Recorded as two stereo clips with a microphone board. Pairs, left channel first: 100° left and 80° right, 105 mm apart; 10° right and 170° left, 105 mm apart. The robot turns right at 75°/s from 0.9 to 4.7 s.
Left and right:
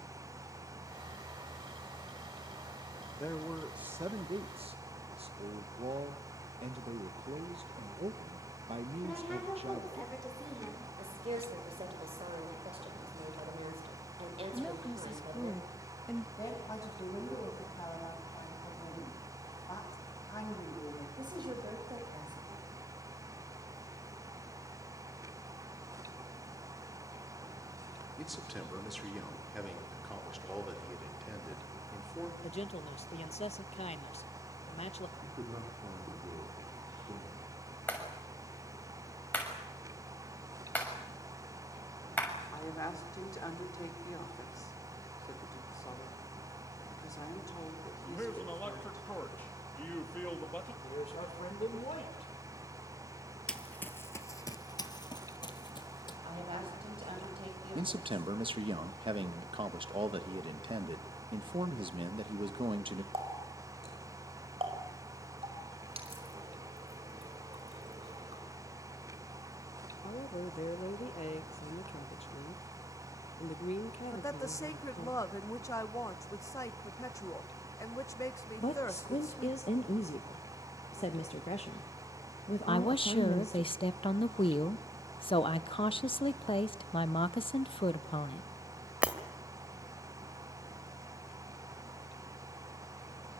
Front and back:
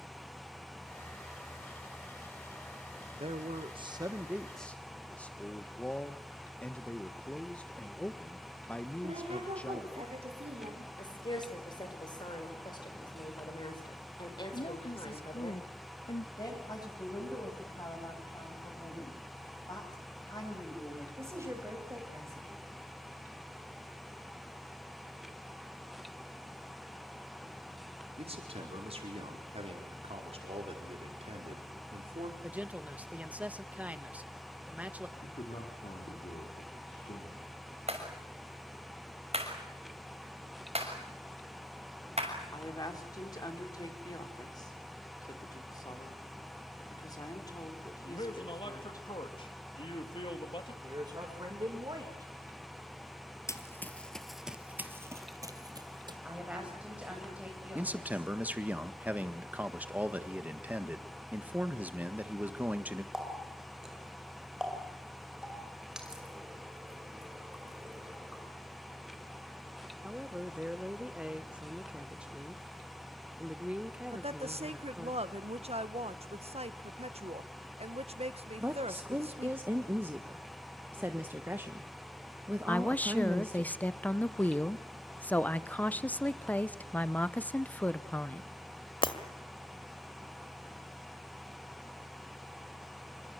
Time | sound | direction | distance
3.1 | a man speaking | 155° left | 1.1 m
9.0 | a woman speaking | 175° right | 5.5 m
11.0 | a woman speaking | 55° right | 6 m
14.5 | a woman speaking | 15° left | 2.5 m
16.4 | a woman speaking | 40° left | 10 m
21.2 | a woman speaking | 125° right | 7 m
28.2 | a man speaking | 170° right | 5 m
32.4 | a man speaking | 95° left | 1.5 m
35.2 | a man speaking | 30° right | 4.5 m
37.9 | a clap | 175° left | 6.5 m
42.5 | a woman speaking | 40° left | 4.5 m
48.0 | a man speaking | 25° left | 3.5 m
50.8 | a man speaking | 120° left | 5.5 m
53.5 | running footsteps | 25° left | 1.8 m
56.2 | a woman speaking | 115° right | 8 m
57.8 | a man speaking | 115° right | 1.6 m
63.1 | a running tap | 105° right | 5 m
70.0 | a woman speaking | 90° left | 1.0 m
74.1 | a woman speaking | 160° left | 1.3 m
78.6 | a woman speaking | 100° left | 1.4 m
82.7 | a woman speaking | 65° left | 1.0 m
89.0 | breaking glass | 5° right | 1.9 m